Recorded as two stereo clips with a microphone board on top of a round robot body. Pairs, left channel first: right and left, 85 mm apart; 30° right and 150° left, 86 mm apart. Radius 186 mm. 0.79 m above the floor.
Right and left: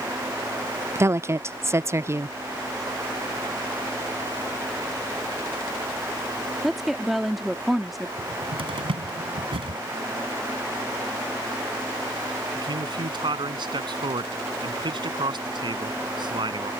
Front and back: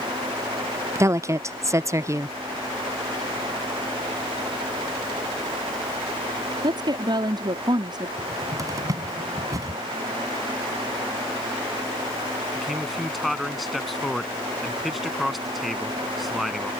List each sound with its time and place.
0.9 s a woman speaking: 125° left
6.6 s a woman speaking: straight behind
8.2 s a cupboard door: 100° left
12.6 s a man speaking: 60° left